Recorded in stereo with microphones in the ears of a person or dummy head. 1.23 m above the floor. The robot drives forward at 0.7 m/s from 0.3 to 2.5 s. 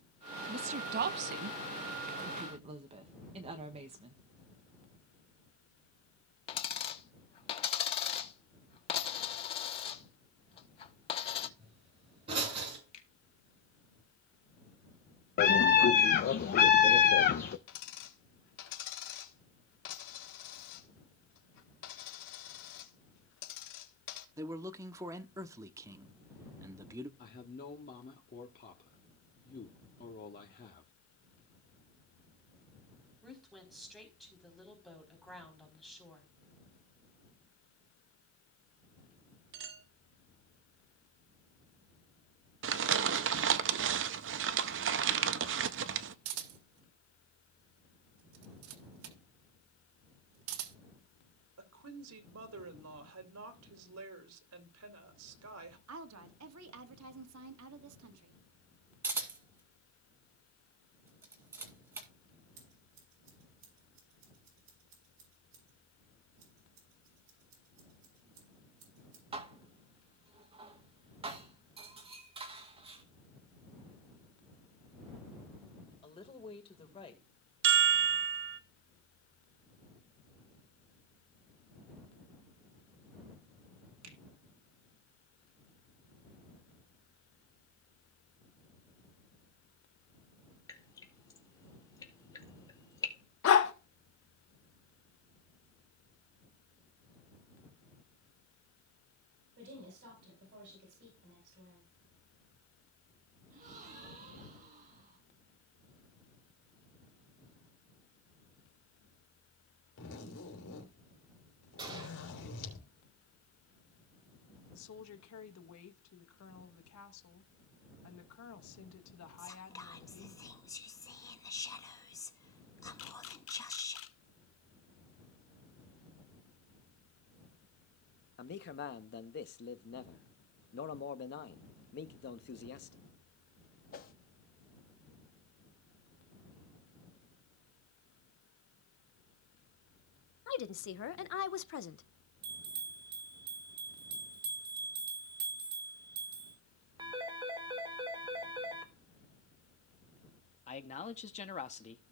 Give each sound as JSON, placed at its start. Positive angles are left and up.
{"t": 0.5, "sound": "a woman speaking", "side_deg": -30, "distance_m": 0.9}
{"t": 6.5, "sound": "a dropped coin", "side_deg": 30, "distance_m": 0.9}
{"t": 11.6, "sound": "a pop", "side_deg": -30, "distance_m": 6.0}
{"t": 12.9, "sound": "a finger snap", "side_deg": 40, "distance_m": 1.8}
{"t": 15.4, "sound": "a scream", "side_deg": 40, "distance_m": 0.6}
{"t": 17.7, "sound": "a dropped coin", "side_deg": 75, "distance_m": 3.0}
{"t": 24.4, "sound": "a man speaking", "side_deg": -15, "distance_m": 0.8}
{"t": 27.2, "sound": "a man speaking", "side_deg": 40, "distance_m": 1.3}
{"t": 33.2, "sound": "a woman speaking", "side_deg": 0, "distance_m": 4.0}
{"t": 39.5, "sound": "a clink", "side_deg": -55, "distance_m": 4.0}
{"t": 42.6, "sound": "crumpling", "side_deg": -55, "distance_m": 0.6}
{"t": 46.2, "sound": "a camera shutter", "side_deg": -75, "distance_m": 1.8}
{"t": 51.6, "sound": "a woman speaking", "side_deg": -75, "distance_m": 2.5}
{"t": 55.9, "sound": "a woman speaking", "side_deg": -85, "distance_m": 1.7}
{"t": 59.0, "sound": "a camera shutter", "side_deg": -10, "distance_m": 2.0}
{"t": 62.6, "sound": "scissors", "side_deg": -40, "distance_m": 6.0}
{"t": 69.3, "sound": "dishes clattering", "side_deg": -30, "distance_m": 1.2}
{"t": 76.0, "sound": "a woman speaking", "side_deg": 25, "distance_m": 1.9}
{"t": 77.6, "sound": "a chime", "side_deg": -50, "distance_m": 0.8}
{"t": 84.0, "sound": "a finger snap", "side_deg": -85, "distance_m": 1.7}
{"t": 90.7, "sound": "dripping", "side_deg": 25, "distance_m": 2.0}
{"t": 93.4, "sound": "a dog barking", "side_deg": 65, "distance_m": 1.6}
{"t": 99.6, "sound": "a woman speaking", "side_deg": -55, "distance_m": 6.0}
{"t": 103.5, "sound": "a gasp", "side_deg": -35, "distance_m": 2.5}
{"t": 110.0, "sound": "a zipper", "side_deg": 85, "distance_m": 3.5}
{"t": 111.8, "sound": "a gunshot", "side_deg": -20, "distance_m": 3.5}
{"t": 114.7, "sound": "a woman speaking", "side_deg": 75, "distance_m": 1.1}
{"t": 119.4, "sound": "whispering", "side_deg": 10, "distance_m": 0.7}
{"t": 123.0, "sound": "a camera shutter", "side_deg": 65, "distance_m": 0.8}
{"t": 128.4, "sound": "a man speaking", "side_deg": 45, "distance_m": 0.8}
{"t": 133.9, "sound": "a whoosh", "side_deg": 30, "distance_m": 0.6}
{"t": 140.5, "sound": "a woman speaking", "side_deg": 60, "distance_m": 0.5}
{"t": 142.4, "sound": "a bell", "side_deg": -50, "distance_m": 5.5}
{"t": 147.0, "sound": "a phone ringing", "side_deg": -20, "distance_m": 1.2}
{"t": 150.7, "sound": "a man speaking", "side_deg": 30, "distance_m": 0.8}